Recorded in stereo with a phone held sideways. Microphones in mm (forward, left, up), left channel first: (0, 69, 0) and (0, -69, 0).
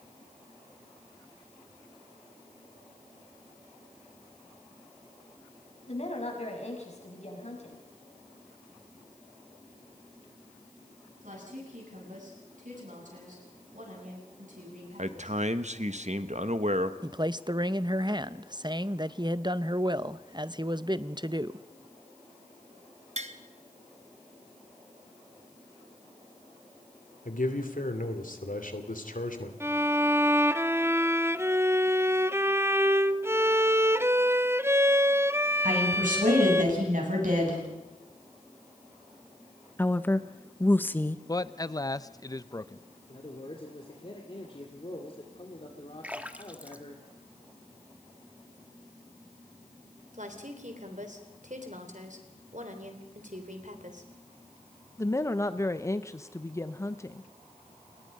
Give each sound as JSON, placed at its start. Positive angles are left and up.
{"t": 5.9, "sound": "a woman speaking", "side_deg": 50, "distance_m": 6.5}
{"t": 11.2, "sound": "a woman speaking", "side_deg": -70, "distance_m": 9.5}
{"t": 15.0, "sound": "a man speaking", "side_deg": -55, "distance_m": 1.2}
{"t": 17.0, "sound": "a man speaking", "side_deg": -30, "distance_m": 0.7}
{"t": 23.2, "sound": "tapping", "side_deg": -55, "distance_m": 1.3}
{"t": 27.2, "sound": "a man speaking", "side_deg": 80, "distance_m": 2.5}
{"t": 29.6, "sound": "a violin", "side_deg": -20, "distance_m": 0.6}
{"t": 35.6, "sound": "a woman speaking", "side_deg": -75, "distance_m": 8.0}
{"t": 39.8, "sound": "a woman speaking", "side_deg": 15, "distance_m": 1.0}
{"t": 41.3, "sound": "a man speaking", "side_deg": 25, "distance_m": 0.7}
{"t": 43.1, "sound": "a man speaking", "side_deg": 40, "distance_m": 2.5}
{"t": 46.0, "sound": "a splash", "side_deg": -10, "distance_m": 1.3}
{"t": 50.1, "sound": "a woman speaking", "side_deg": -65, "distance_m": 3.0}
{"t": 55.0, "sound": "a woman speaking", "side_deg": 20, "distance_m": 0.8}